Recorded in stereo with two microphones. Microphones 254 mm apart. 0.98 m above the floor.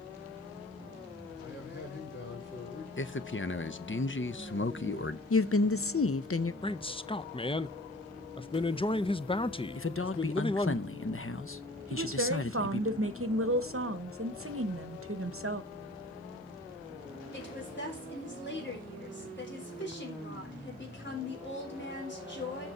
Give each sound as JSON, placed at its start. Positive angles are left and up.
{"t": 1.4, "sound": "a man speaking", "side_deg": 45, "distance_m": 3.5}
{"t": 3.0, "sound": "a man speaking", "side_deg": 50, "distance_m": 0.6}
{"t": 5.3, "sound": "a woman speaking", "side_deg": 60, "distance_m": 0.5}
{"t": 6.6, "sound": "a man speaking", "side_deg": 20, "distance_m": 0.5}
{"t": 9.8, "sound": "a man speaking", "side_deg": 55, "distance_m": 0.7}
{"t": 11.9, "sound": "a woman speaking", "side_deg": -55, "distance_m": 0.9}
{"t": 17.3, "sound": "a woman speaking", "side_deg": 45, "distance_m": 4.0}